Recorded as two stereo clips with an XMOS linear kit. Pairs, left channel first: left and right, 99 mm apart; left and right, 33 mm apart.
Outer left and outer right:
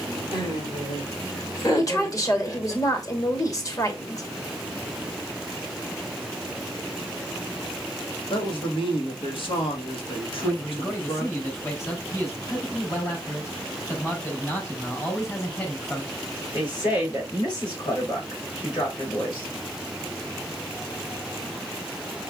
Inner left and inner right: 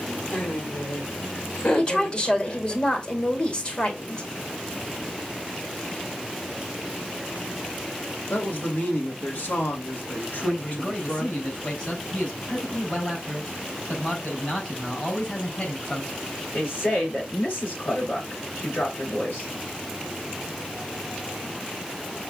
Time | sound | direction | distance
0.3 | laughter | 45° left (ahead or behind) | 3.5 m
1.8 | a woman speaking | 35° left (ahead or behind) | 1.4 m
8.3 | a man speaking | 60° left (ahead or behind) | 1.4 m
10.4 | a man speaking | 30° left (ahead or behind) | 3.5 m
16.5 | a woman speaking | 45° left (ahead or behind) | 4 m